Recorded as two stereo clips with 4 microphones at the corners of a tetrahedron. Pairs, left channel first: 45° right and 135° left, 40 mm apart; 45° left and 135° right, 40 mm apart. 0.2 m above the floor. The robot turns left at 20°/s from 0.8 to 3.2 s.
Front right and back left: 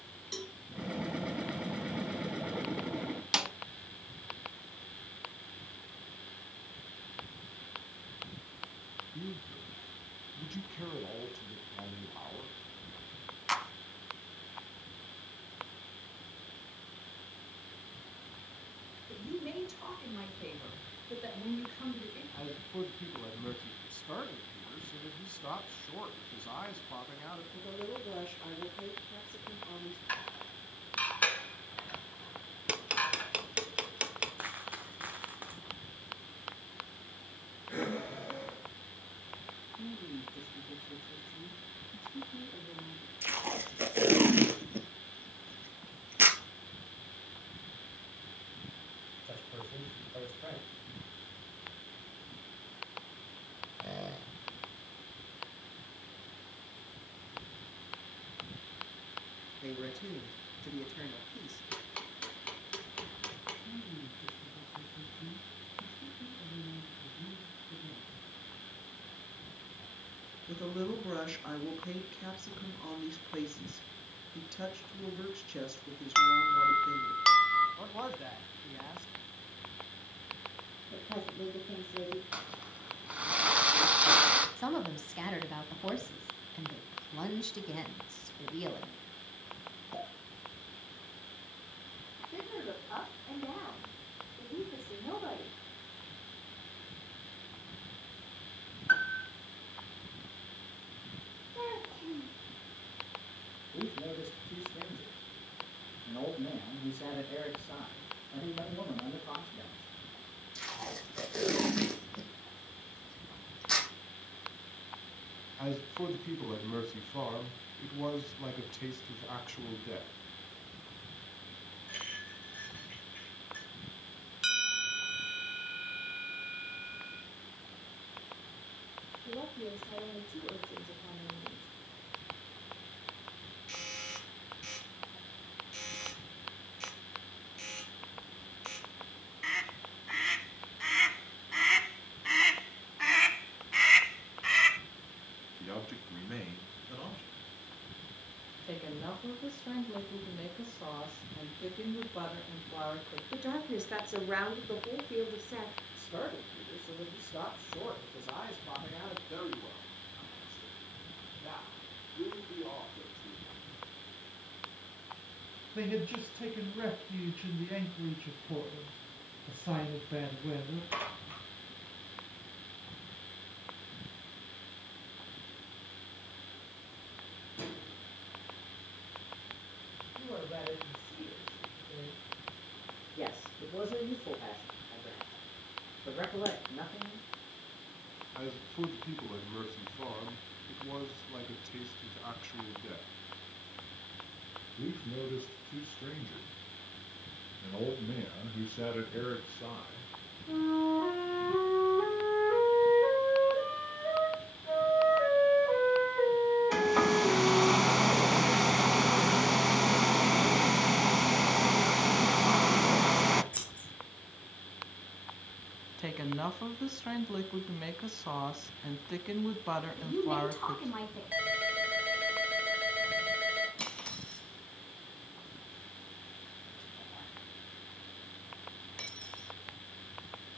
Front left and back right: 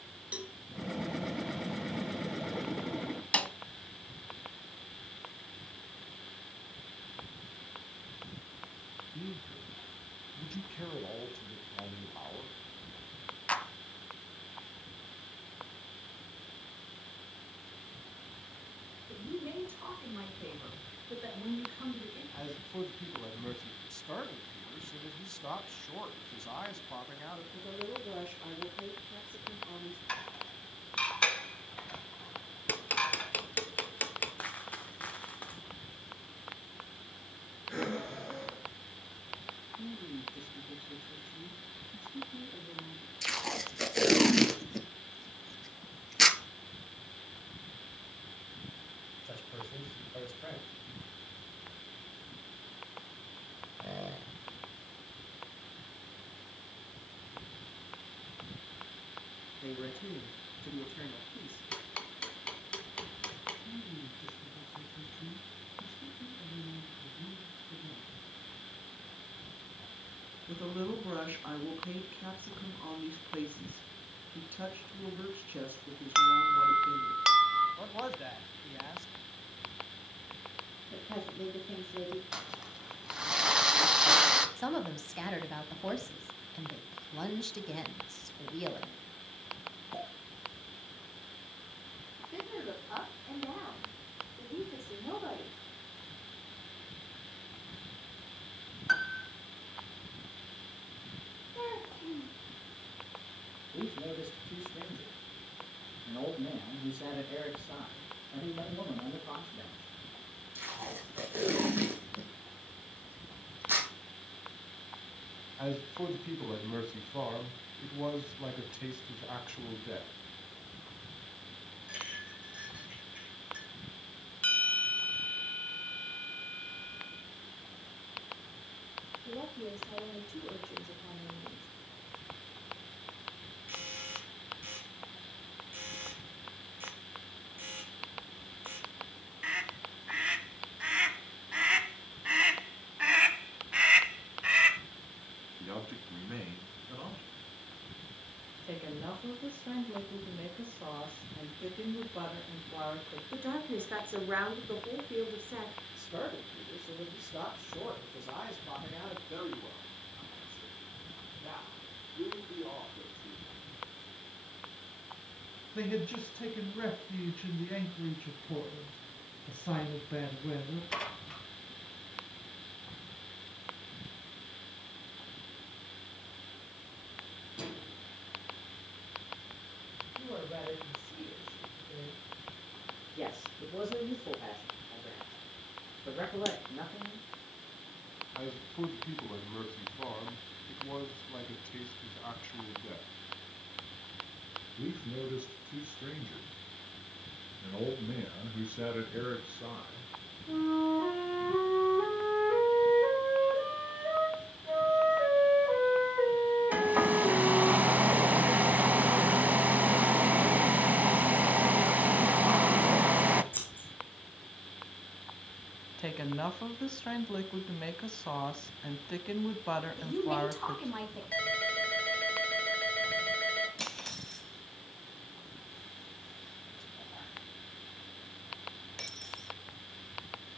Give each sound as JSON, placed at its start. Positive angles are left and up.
{"t": 0.3, "sound": "a cowbell", "azimuth_deg": -125, "distance_m": 1.0}
{"t": 3.3, "sound": "a snare drum", "azimuth_deg": 75, "distance_m": 0.7}
{"t": 9.1, "sound": "a man speaking", "azimuth_deg": 75, "distance_m": 1.3}
{"t": 13.5, "sound": "a clap", "azimuth_deg": 45, "distance_m": 0.9}
{"t": 19.1, "sound": "a woman speaking", "azimuth_deg": -140, "distance_m": 3.0}
{"t": 22.4, "sound": "a man speaking", "azimuth_deg": -45, "distance_m": 1.4}
{"t": 23.8, "sound": "a man speaking", "azimuth_deg": -15, "distance_m": 1.2}
{"t": 27.5, "sound": "a woman speaking", "azimuth_deg": -90, "distance_m": 5.5}
{"t": 30.1, "sound": "dishes clattering", "azimuth_deg": -10, "distance_m": 1.4}
{"t": 32.7, "sound": "ticking", "azimuth_deg": 80, "distance_m": 1.0}
{"t": 34.4, "sound": "a dropped coin", "azimuth_deg": 90, "distance_m": 1.7}
{"t": 37.7, "sound": "breathing", "azimuth_deg": -35, "distance_m": 3.5}
{"t": 39.8, "sound": "a woman speaking", "azimuth_deg": -75, "distance_m": 6.0}
{"t": 43.2, "sound": "tape being pulled", "azimuth_deg": 125, "distance_m": 1.1}
{"t": 49.2, "sound": "a man speaking", "azimuth_deg": 120, "distance_m": 3.5}
{"t": 53.8, "sound": "a squeak", "azimuth_deg": -150, "distance_m": 2.5}
{"t": 59.6, "sound": "a man speaking", "azimuth_deg": 50, "distance_m": 2.5}
{"t": 61.7, "sound": "ticking", "azimuth_deg": 0, "distance_m": 2.0}
{"t": 63.6, "sound": "a woman speaking", "azimuth_deg": -45, "distance_m": 2.5}
{"t": 70.5, "sound": "a woman speaking", "azimuth_deg": -155, "distance_m": 2.0}
{"t": 76.2, "sound": "an alarm", "azimuth_deg": -95, "distance_m": 1.0}
{"t": 77.8, "sound": "a man speaking", "azimuth_deg": 135, "distance_m": 1.0}
{"t": 80.9, "sound": "a woman speaking", "azimuth_deg": -30, "distance_m": 4.0}
{"t": 82.3, "sound": "crumpling", "azimuth_deg": 160, "distance_m": 1.6}
{"t": 84.6, "sound": "a woman speaking", "azimuth_deg": -15, "distance_m": 1.0}
{"t": 89.9, "sound": "a pop", "azimuth_deg": -125, "distance_m": 4.5}
{"t": 92.2, "sound": "a woman speaking", "azimuth_deg": -65, "distance_m": 6.5}
{"t": 98.9, "sound": "a piano", "azimuth_deg": -50, "distance_m": 0.9}
{"t": 101.5, "sound": "a child speaking", "azimuth_deg": 75, "distance_m": 2.5}
{"t": 103.7, "sound": "a man speaking", "azimuth_deg": -80, "distance_m": 5.5}
{"t": 110.5, "sound": "tape being pulled", "azimuth_deg": -110, "distance_m": 3.0}
{"t": 115.6, "sound": "a man speaking", "azimuth_deg": -150, "distance_m": 1.7}
{"t": 121.9, "sound": "a clink", "azimuth_deg": -80, "distance_m": 6.0}
{"t": 124.4, "sound": "a bell", "azimuth_deg": 65, "distance_m": 0.8}
{"t": 129.2, "sound": "a woman speaking", "azimuth_deg": -55, "distance_m": 5.5}
{"t": 133.7, "sound": "a doorbell", "azimuth_deg": -115, "distance_m": 4.0}
{"t": 139.4, "sound": "a scream", "azimuth_deg": -120, "distance_m": 1.4}
{"t": 145.6, "sound": "a man speaking", "azimuth_deg": -140, "distance_m": 2.5}
{"t": 148.6, "sound": "a woman speaking", "azimuth_deg": -105, "distance_m": 5.0}
{"t": 153.3, "sound": "a woman speaking", "azimuth_deg": -160, "distance_m": 2.5}
{"t": 155.9, "sound": "a man speaking", "azimuth_deg": -65, "distance_m": 5.5}
{"t": 159.3, "sound": "a man speaking", "azimuth_deg": -100, "distance_m": 6.0}
{"t": 165.8, "sound": "a man speaking", "azimuth_deg": 90, "distance_m": 3.0}
{"t": 170.9, "sound": "dishes clattering", "azimuth_deg": 115, "distance_m": 2.5}
{"t": 177.6, "sound": "a microwave", "azimuth_deg": -75, "distance_m": 5.0}
{"t": 180.2, "sound": "a woman speaking", "azimuth_deg": -45, "distance_m": 5.5}
{"t": 183.2, "sound": "a man speaking", "azimuth_deg": -55, "distance_m": 5.5}
{"t": 186.4, "sound": "writing", "azimuth_deg": -40, "distance_m": 1.1}
{"t": 188.3, "sound": "a man speaking", "azimuth_deg": 75, "distance_m": 1.3}
{"t": 194.8, "sound": "a man speaking", "azimuth_deg": -85, "distance_m": 3.5}
{"t": 200.5, "sound": "a flute", "azimuth_deg": -85, "distance_m": 4.0}
{"t": 206.7, "sound": "a hair dryer", "azimuth_deg": -135, "distance_m": 0.5}
{"t": 213.5, "sound": "scissors", "azimuth_deg": 10, "distance_m": 3.0}
{"t": 216.0, "sound": "a woman speaking", "azimuth_deg": 80, "distance_m": 1.0}
{"t": 220.0, "sound": "a woman speaking", "azimuth_deg": -50, "distance_m": 1.7}
{"t": 221.3, "sound": "a ringtone", "azimuth_deg": 90, "distance_m": 2.0}
{"t": 223.8, "sound": "cutlery clinking", "azimuth_deg": -25, "distance_m": 0.6}